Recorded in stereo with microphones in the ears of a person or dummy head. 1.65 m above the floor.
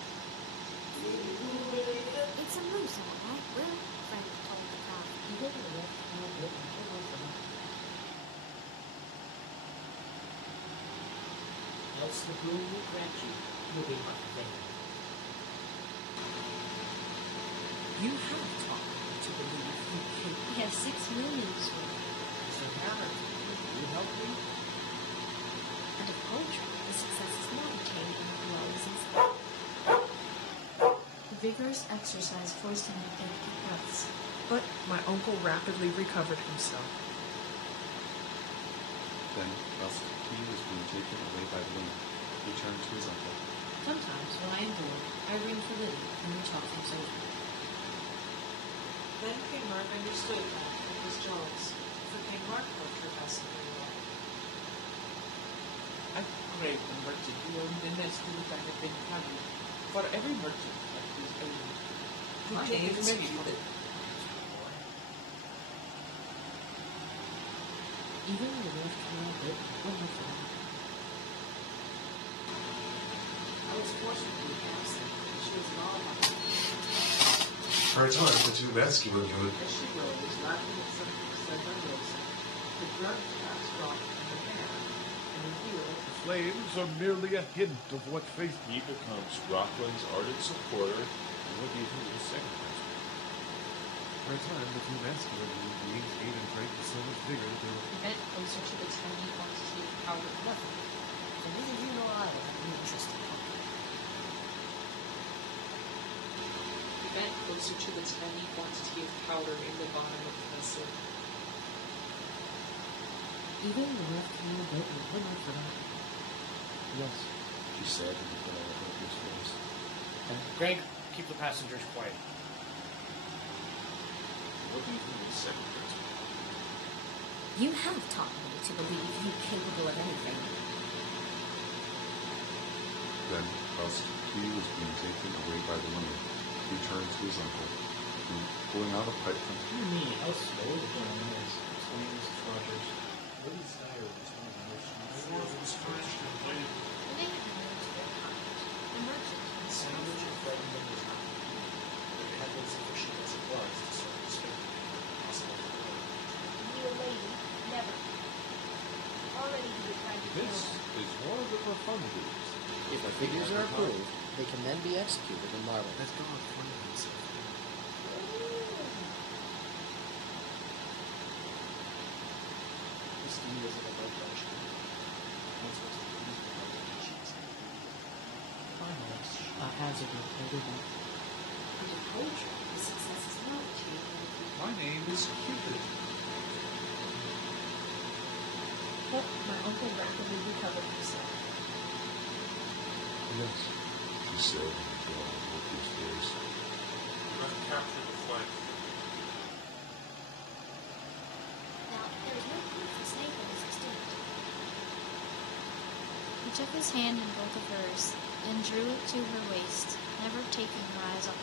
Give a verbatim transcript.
It's a moose, all right, Will, Fred told the cow. Else the broom will grant you, you'll be but vain. You have taught me to believe you can. We have six millions worth. So now, will you help me? And of poetry, the success is not attained in blows and stuff. Vigorous exercise forced him to take deep breaths. But my uncle rapidly recovered himself. Then, whilst he was being taken away by the wind, he turned to his uncle. Sometimes, when I am bored, I ring for Liddy, and we talk things over. Then King Mark understood that it was Jones, for King Mark loved her best very well. A great merchant who owned the nest that had been carried. For every merchant had his own. Today is maybe the even the left hand bit wonderful. I was fortunate to be absent. She was an all-about. For a time, the two rescued you. As she rose, laughing at something said by Wilson, the drug taps dropped in the hair, and revealed the flames are merely a hint of what faith he becomes Rockland's ardent supporter and what even is second husband. For a time, the two masculine beings ate and drank with so much vigor that they were bent closer to the tiny quantity of powdered leather. So neither you nor I will have any interest in talking. He bent closer to the tiny quantity of powder in the bottom of the vessel. Even the left hand bit was winner for that. Yes, she said in a hopeless voice. And Greg, keep the passengers quiet. What do you think is second principle? You have taught me to believe you capable of anything. Then, whilst he was being taken away by the woman, he turned to his uncle, who, pulling out a pipe from him. Dear me, how slow the woman is, exclaimed Missus Rogers. What is dire with his own emotions? Four of them stretched and played. The native moved to their cottage. The merchant and the sandwich and frightened them was not. But it had been sufficient as it was to serve the strength possible for her. Dear lady, never. Already he was trying to kill This is one of the profundities. If the figures are approved, they can then be executed in marble. Let God find himself. Christine was in a right direction. Once was the pleased with her cheeks. Finally, a hazard of everything. Under poetry, the success is not achieved. My name is Cupid. But my uncle rapidly recovered himself. Yes, she said in a dry, hopeless voice. You have captured the flight. Now, there is no proof the snake is extinct. He took his hand in both of hers and drew it to her waist, never taking her eyes off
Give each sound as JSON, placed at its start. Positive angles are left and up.
{"t": 0.9, "sound": "laughter", "side_deg": 75, "distance_m": 2.5}
{"t": 2.4, "sound": "a woman speaking", "side_deg": -75, "distance_m": 0.8}
{"t": 5.3, "sound": "a woman speaking", "side_deg": 25, "distance_m": 4.0}
{"t": 11.9, "sound": "a man speaking", "side_deg": 65, "distance_m": 2.5}
{"t": 18.0, "sound": "a woman speaking", "side_deg": -45, "distance_m": 0.7}
{"t": 20.5, "sound": "a woman speaking", "side_deg": 45, "distance_m": 1.8}
{"t": 22.4, "sound": "a man speaking", "side_deg": -35, "distance_m": 1.1}
{"t": 26.0, "sound": "a woman speaking", "side_deg": 55, "distance_m": 1.4}
{"t": 29.1, "sound": "a dog barking", "side_deg": 40, "distance_m": 3.0}
{"t": 31.3, "sound": "a woman speaking", "side_deg": 55, "distance_m": 2.0}
{"t": 34.5, "sound": "a woman speaking", "side_deg": 50, "distance_m": 0.8}
{"t": 39.4, "sound": "a man speaking", "side_deg": 35, "distance_m": 0.9}
{"t": 43.8, "sound": "a woman speaking", "side_deg": -45, "distance_m": 2.0}
{"t": 49.2, "sound": "a woman speaking", "side_deg": 35, "distance_m": 3.5}
{"t": 56.1, "sound": "a woman speaking", "side_deg": 15, "distance_m": 2.0}
{"t": 62.5, "sound": "a man speaking", "side_deg": 65, "distance_m": 1.8}
{"t": 68.3, "sound": "a woman speaking", "side_deg": -40, "distance_m": 1.1}
{"t": 73.7, "sound": "a woman speaking", "side_deg": 30, "distance_m": 3.5}
{"t": 76.2, "sound": "a drill", "side_deg": 45, "distance_m": 1.9}
{"t": 78.0, "sound": "a man speaking", "side_deg": 55, "distance_m": 4.0}
{"t": 79.6, "sound": "a woman speaking", "side_deg": 0, "distance_m": 3.5}
{"t": 86.1, "sound": "a man speaking", "side_deg": 0, "distance_m": 0.5}
{"t": 88.7, "sound": "a man speaking", "side_deg": 30, "distance_m": 1.4}
{"t": 91.5, "sound": "a man speaking", "side_deg": 40, "distance_m": 0.7}
{"t": 94.3, "sound": "a man speaking", "side_deg": 45, "distance_m": 0.6}
{"t": 97.9, "sound": "a woman speaking", "side_deg": -5, "distance_m": 2.5}
{"t": 100.4, "sound": "a man speaking", "side_deg": 75, "distance_m": 1.3}
{"t": 107.0, "sound": "a woman speaking", "side_deg": 50, "distance_m": 3.5}
{"t": 113.6, "sound": "a woman speaking", "side_deg": 75, "distance_m": 1.0}
{"t": 116.9, "sound": "a man speaking", "side_deg": -20, "distance_m": 1.0}
{"t": 120.6, "sound": "a man speaking", "side_deg": 5, "distance_m": 1.9}
{"t": 124.6, "sound": "a man speaking", "side_deg": 75, "distance_m": 2.0}
{"t": 127.6, "sound": "a woman speaking", "side_deg": -50, "distance_m": 0.8}
{"t": 133.3, "sound": "a man speaking", "side_deg": 15, "distance_m": 0.9}
{"t": 139.7, "sound": "a man speaking", "side_deg": 35, "distance_m": 2.5}
{"t": 143.4, "sound": "a man speaking", "side_deg": 50, "distance_m": 2.5}
{"t": 145.1, "sound": "a man speaking", "side_deg": 55, "distance_m": 4.5}
{"t": 147.1, "sound": "a woman speaking", "side_deg": 45, "distance_m": 2.5}
{"t": 149.7, "sound": "a man speaking", "side_deg": 50, "distance_m": 3.5}
{"t": 156.6, "sound": "a woman speaking", "side_deg": -10, "distance_m": 1.3}
{"t": 160.2, "sound": "a man speaking", "side_deg": 35, "distance_m": 1.0}
{"t": 162.9, "sound": "a man speaking", "side_deg": -40, "distance_m": 0.7}
{"t": 165.9, "sound": "a man speaking", "side_deg": -65, "distance_m": 1.1}
{"t": 168.0, "sound": "a cat meowing", "side_deg": 40, "distance_m": 4.5}
{"t": 173.2, "sound": "a man speaking", "side_deg": -40, "distance_m": 1.4}
{"t": 178.8, "sound": "a woman speaking", "side_deg": 40, "distance_m": 0.9}
{"t": 181.8, "sound": "a woman speaking", "side_deg": 65, "distance_m": 3.0}
{"t": 184.6, "sound": "a man speaking", "side_deg": -15, "distance_m": 1.8}
{"t": 189.1, "sound": "a woman speaking", "side_deg": -25, "distance_m": 1.8}
{"t": 193.3, "sound": "a man speaking", "side_deg": -20, "distance_m": 0.8}
{"t": 197.3, "sound": "a man speaking", "side_deg": 55, "distance_m": 3.5}
{"t": 201.9, "sound": "a woman speaking", "side_deg": 70, "distance_m": 1.4}
{"t": 206.4, "sound": "a woman speaking", "side_deg": 75, "distance_m": 0.6}